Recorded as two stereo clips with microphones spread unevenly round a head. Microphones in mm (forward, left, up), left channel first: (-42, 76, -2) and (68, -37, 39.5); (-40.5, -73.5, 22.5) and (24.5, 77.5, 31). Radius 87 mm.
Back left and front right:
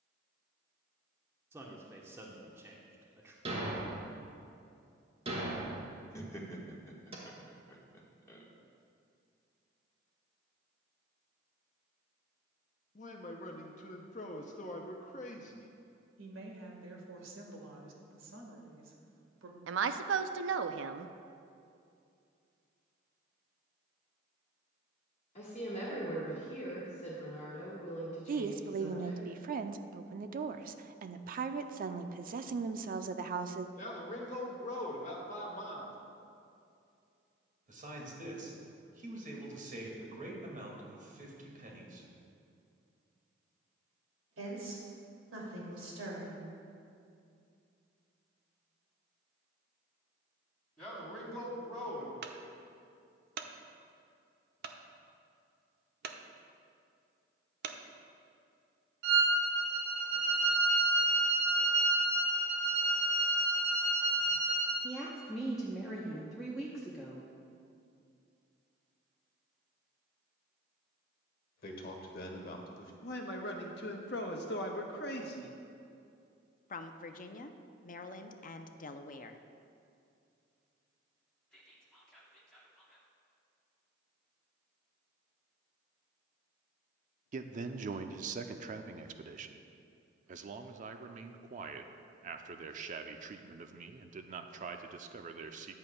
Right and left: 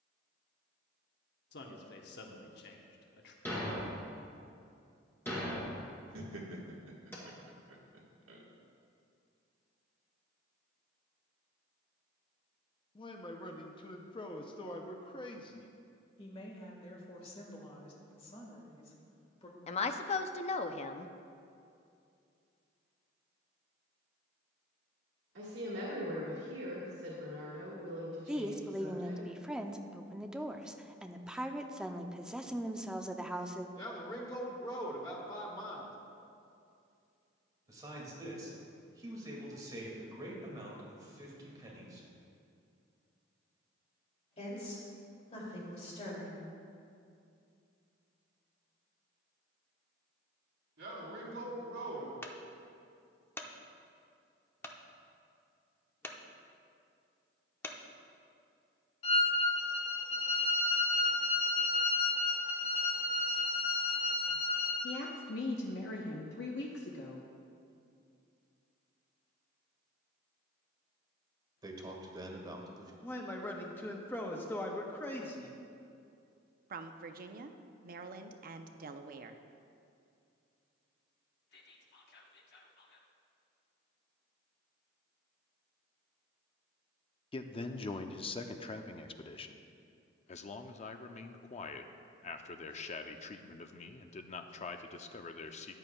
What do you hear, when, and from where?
1.5 s a man speaking: 125° right, 1.0 m
3.5 s a thud: 35° right, 1.7 m
6.2 s laughter: 60° left, 1.7 m
12.9 s a man speaking: 175° right, 0.7 m
16.2 s a woman speaking: 55° right, 1.6 m
19.7 s a woman speaking: 65° right, 0.5 m
25.4 s a woman speaking: 85° left, 1.9 m
28.3 s a woman speaking: 20° right, 0.5 m
33.8 s a man speaking: straight behind, 1.5 m
37.7 s a man speaking: 5° right, 2 m
44.4 s a woman speaking: 60° right, 2.5 m
50.8 s a man speaking: 50° left, 3.5 m
52.2 s a clunk: 40° right, 0.7 m
59.0 s a violin: 65° right, 1.4 m
64.8 s a woman speaking: 135° right, 0.8 m
71.6 s a man speaking: 135° left, 1.4 m
73.0 s a man speaking: 170° left, 1.0 m
76.7 s a woman speaking: 105° left, 0.6 m
81.5 s whispering: 140° right, 1.1 m
87.3 s a man speaking: 80° right, 0.5 m
90.3 s a man speaking: 90° right, 0.6 m